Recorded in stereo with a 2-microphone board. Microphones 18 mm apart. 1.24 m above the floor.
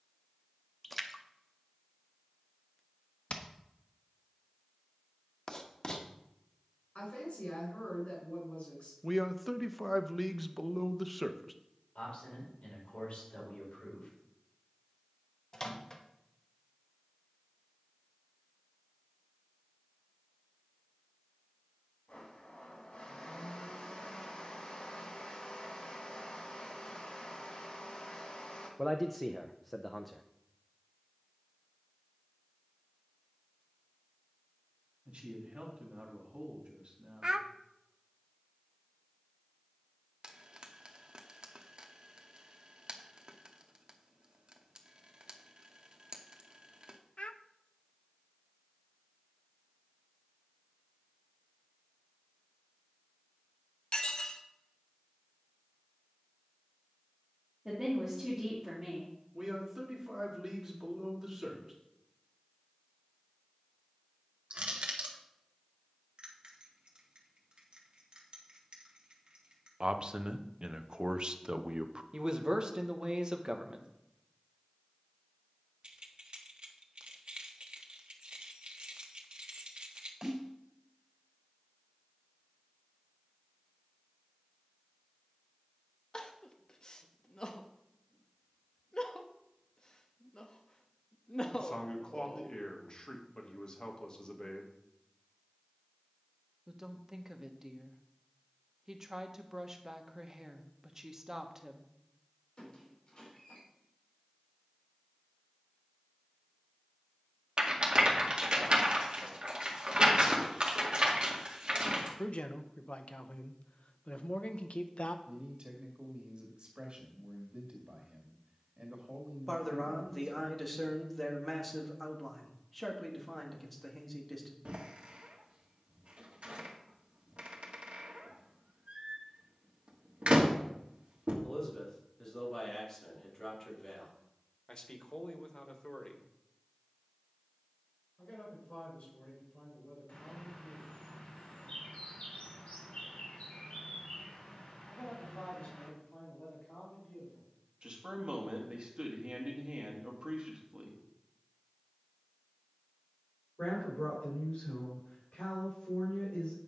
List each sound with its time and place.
0.8 s a splash: 5° left (ahead or behind), 0.8 m
3.3 s hammering: 75° left (ahead or behind), 1.1 m
5.5 s writing: 35° left (ahead or behind), 1.0 m
7.0 s a woman speaking: 80° left, 5 m
9.0 s a man speaking: 5° left (ahead or behind), 0.7 m
11.9 s a man speaking: 60° left (ahead or behind), 5.5 m
15.5 s a microwave: 25° left (ahead or behind), 1.2 m
22.1 s a blender: 70° left (ahead or behind), 2 m
28.8 s a man speaking: 10° left (ahead or behind), 0.6 m
35.0 s a man speaking: 75° right (ahead or behind), 2.5 m
37.2 s a child speaking: 35° right (ahead or behind), 0.6 m
40.2 s frying: 50° right (ahead or behind), 1.0 m
47.2 s a child speaking: 65° left (ahead or behind), 0.6 m
53.9 s dishes clattering: 50° left (ahead or behind), 0.9 m
57.6 s a woman speaking: 20° right (ahead or behind), 2.5 m
59.3 s a man speaking: 25° right (ahead or behind), 3 m
64.5 s crushing: 70° right (ahead or behind), 1.5 m
66.2 s a bell: 55° right (ahead or behind), 2 m
69.8 s a man speaking: 45° right (ahead or behind), 0.7 m
72.1 s a man speaking: 45° right (ahead or behind), 1.1 m
75.8 s keys jangling: 55° right (ahead or behind), 1.2 m
80.2 s a snare drum: 45° right (ahead or behind), 4 m
86.1 s crying: 35° left (ahead or behind), 0.9 m
91.5 s a man speaking: 40° left (ahead or behind), 1.6 m
96.7 s a woman speaking: 20° right (ahead or behind), 1.1 m
102.6 s a squeak: 40° left (ahead or behind), 3 m
107.6 s a rattle: 55° right (ahead or behind), 2.0 m
112.2 s a man speaking: 80° left, 0.8 m
115.2 s a man speaking: 50° right (ahead or behind), 1.9 m
119.5 s a man speaking: 5° left (ahead or behind), 1.9 m
124.7 s a door slam: 80° right, 1.5 m
131.4 s a man speaking: 20° left (ahead or behind), 3 m
134.7 s a man speaking: 50° left (ahead or behind), 1.3 m
138.2 s a man speaking: 80° left, 6 m
140.1 s a bird: 65° left (ahead or behind), 4.5 m
144.9 s a man speaking: 85° left, 3 m
147.8 s a man speaking: 60° right (ahead or behind), 2 m
153.6 s a woman speaking: 70° left (ahead or behind), 5 m